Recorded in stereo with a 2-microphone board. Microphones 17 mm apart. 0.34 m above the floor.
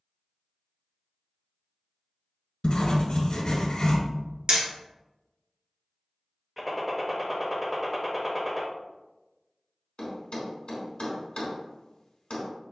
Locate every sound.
2.6 s writing: 50° left (ahead or behind), 1.5 m
4.5 s hammering: 60° right (ahead or behind), 1.2 m
6.6 s a gunshot: 15° right (ahead or behind), 0.6 m
10.0 s a thud: 60° left (ahead or behind), 1.2 m